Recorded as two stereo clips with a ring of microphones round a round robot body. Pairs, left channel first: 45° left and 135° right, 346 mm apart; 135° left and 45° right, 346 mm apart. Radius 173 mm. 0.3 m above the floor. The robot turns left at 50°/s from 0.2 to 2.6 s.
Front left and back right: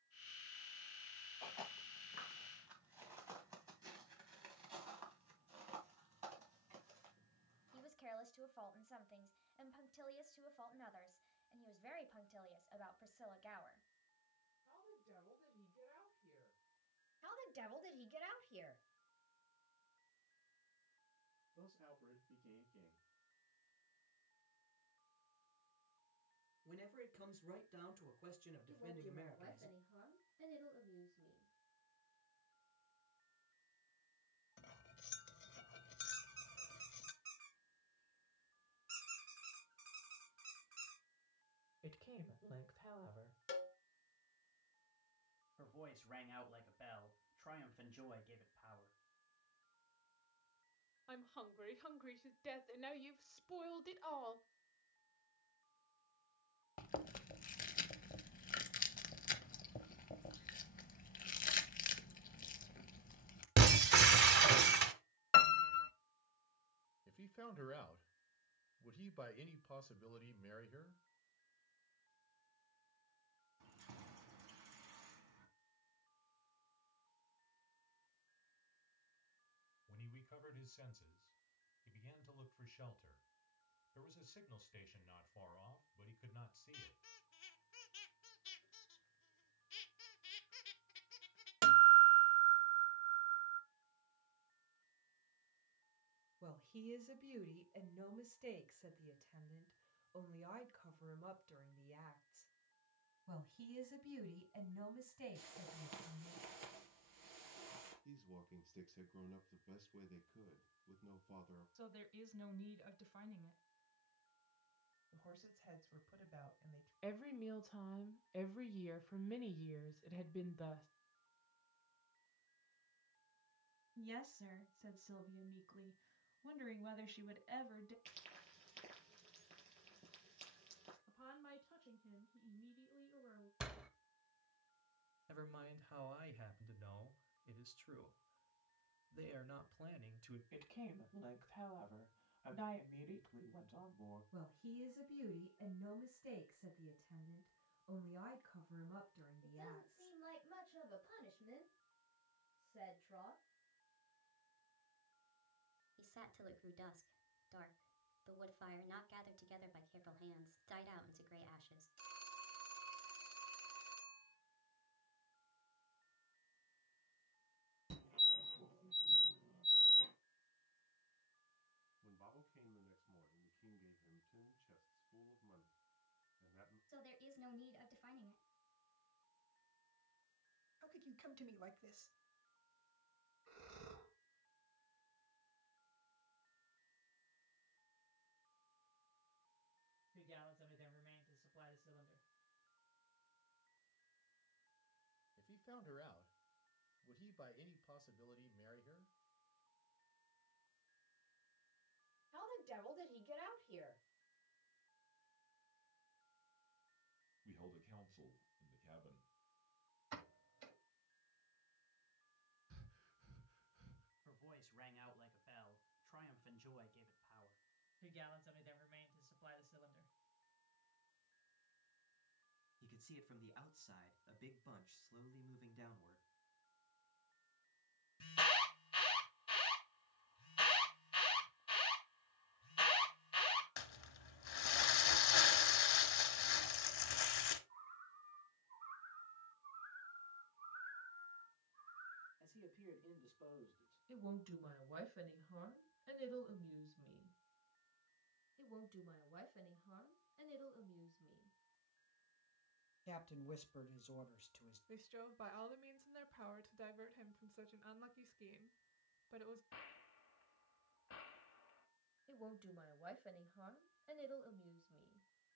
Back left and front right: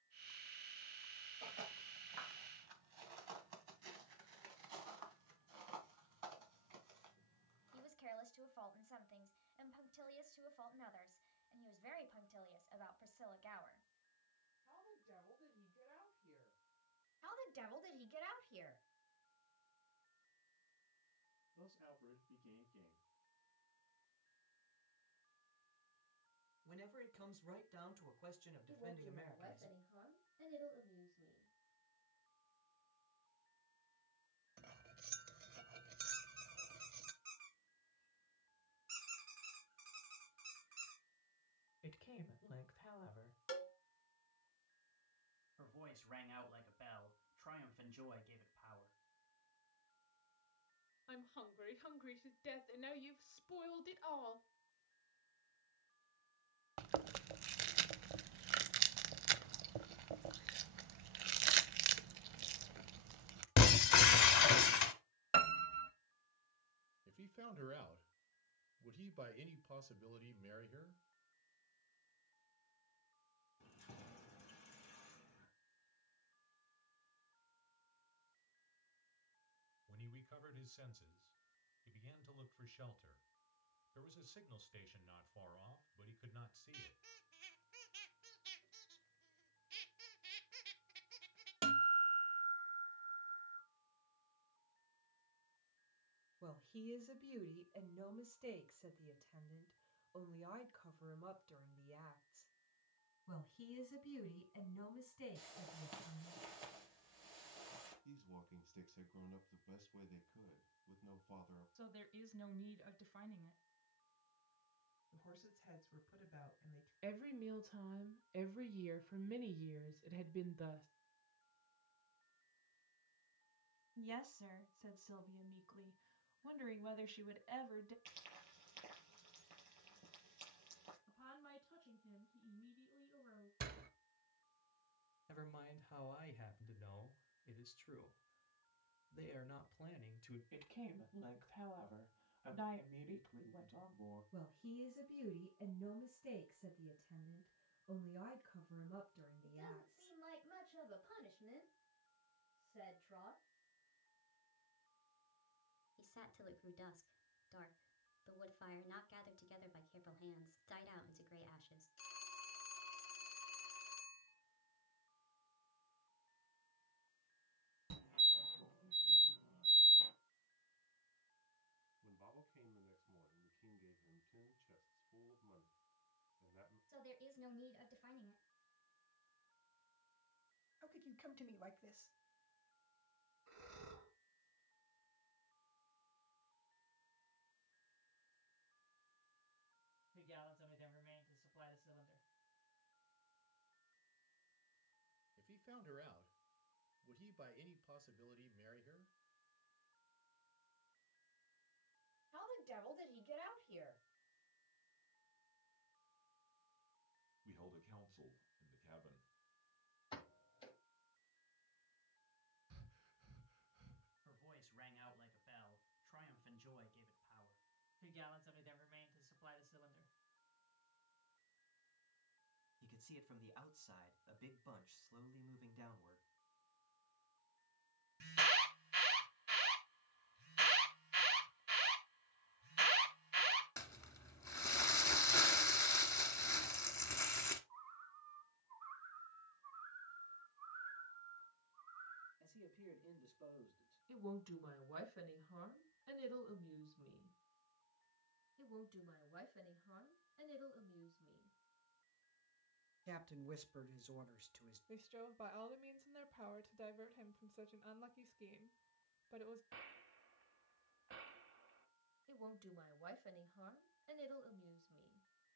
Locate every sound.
1.4 s footsteps: 25° left, 1.7 m; by 7.9 s 65° right, 5 m
7.7 s a woman speaking: 45° right, 1.6 m
14.7 s a woman speaking: 75° right, 5.5 m
17.2 s a woman speaking: 70° right, 1.3 m
21.6 s a man speaking: 90° right, 6 m
26.6 s a man speaking: 70° right, 3.5 m
28.7 s a woman speaking: 85° right, 5 m
34.6 s cutlery clinking: 5° left, 0.5 m
36.1 s a squeak: 80° right, 3.5 m
41.8 s a woman speaking: 155° left, 1.2 m
43.5 s a cowbell: 95° left, 1.0 m
45.6 s a man speaking: 50° right, 1.7 m
51.1 s a woman speaking: 135° left, 1.0 m
56.8 s chewing: 20° right, 0.5 m
63.6 s breaking glass: 170° left, 1.2 m
65.3 s a piano: 25° left, 0.7 m
67.1 s a man speaking: 35° right, 1.0 m
73.6 s keys jangling: 155° right, 2.5 m
79.9 s a man speaking: 10° right, 1.6 m
86.7 s a squeak: 5° left, 0.5 m
91.6 s a guitar: 120° right, 0.7 m
96.4 s a woman speaking: 100° right, 1.4 m
103.3 s a woman speaking: 175° right, 3 m
105.3 s a whoosh: 100° right, 3 m
108.0 s a man speaking: 65° right, 5.5 m
111.8 s a woman speaking: 95° right, 1.5 m
115.1 s a woman speaking: 175° left, 1.9 m
117.0 s a woman speaking: 45° right, 0.9 m
124.0 s a woman speaking: 75° right, 2.0 m
128.1 s frying: 65° right, 5.5 m
131.1 s a woman speaking: 100° right, 3.5 m
133.6 s a door slam: 50° right, 0.7 m
135.3 s a man speaking: 170° right, 1.3 m
140.5 s a woman speaking: 95° right, 5.5 m
144.3 s a woman speaking: 110° right, 3.5 m
149.4 s a woman speaking: 70° right, 4.5 m
156.0 s a woman speaking: straight behind, 1.3 m
162.0 s a phone ringing: 175° left, 2.5 m
167.9 s a fire alarm: 65° right, 6 m
172.0 s a man speaking: 70° right, 6.5 m
176.9 s a woman speaking: 110° right, 4.5 m
180.8 s a man speaking: 130° right, 1.7 m
183.5 s breathing: 90° right, 4.5 m
190.1 s a man speaking: 70° right, 6 m
195.4 s a man speaking: 20° right, 1.1 m
202.3 s a woman speaking: 80° right, 7 m
207.4 s a man speaking: 70° right, 1.9 m
210.1 s a pop: 155° right, 1.7 m
212.7 s breathing: 80° right, 1.5 m
214.2 s a man speaking: 95° right, 2 m
218.0 s a man speaking: 85° right, 2.5 m
222.8 s a man speaking: 80° right, 2 m
228.2 s an alarm: 15° right, 1.6 m
233.8 s crumpling: 55° left, 1.1 m
237.7 s a bird: 70° right, 1.9 m
242.4 s a man speaking: 95° right, 6.5 m
244.1 s a woman speaking: 85° right, 3 m
248.6 s a woman speaking: 95° right, 3.5 m
253.1 s a man speaking: 10° right, 1.1 m
254.9 s a woman speaking: 105° right, 1.0 m
259.7 s a gunshot: 5° left, 1.2 m
262.3 s a woman speaking: 50° right, 1.5 m